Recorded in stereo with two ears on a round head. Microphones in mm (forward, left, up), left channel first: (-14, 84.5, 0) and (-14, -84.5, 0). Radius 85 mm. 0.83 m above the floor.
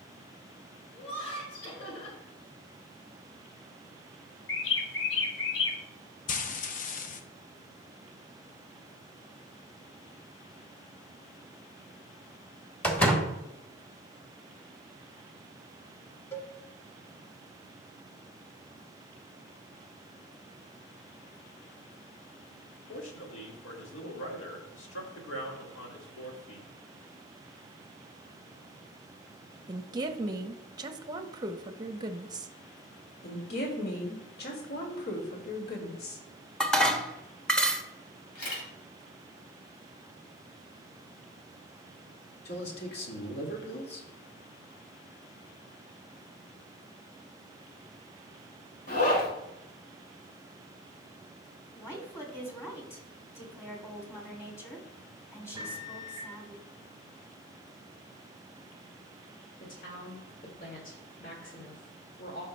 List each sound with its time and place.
0.9 s laughter: 80° left, 4.5 m
4.5 s a bird: 75° left (ahead or behind), 1.1 m
6.3 s frying: 40° left (ahead or behind), 0.7 m
12.8 s a door slam: 10° left (ahead or behind), 1.3 m
16.3 s a cowbell: 15° left (ahead or behind), 0.7 m
22.9 s a man speaking: 75° left (ahead or behind), 1.8 m
29.7 s a woman speaking: 20° right (ahead or behind), 0.7 m
33.2 s a woman speaking: 55° left (ahead or behind), 1.7 m
36.6 s dishes clattering: 5° left (ahead or behind), 0.8 m
38.4 s a camera shutter: 90° left, 3.5 m
42.5 s a man speaking: 60° left (ahead or behind), 1.9 m
48.9 s a zipper: 45° left (ahead or behind), 4.5 m
51.7 s a woman speaking: 15° left (ahead or behind), 2.5 m
55.5 s a microwave: 25° right (ahead or behind), 1.6 m
59.6 s a woman speaking: 45° left (ahead or behind), 1.7 m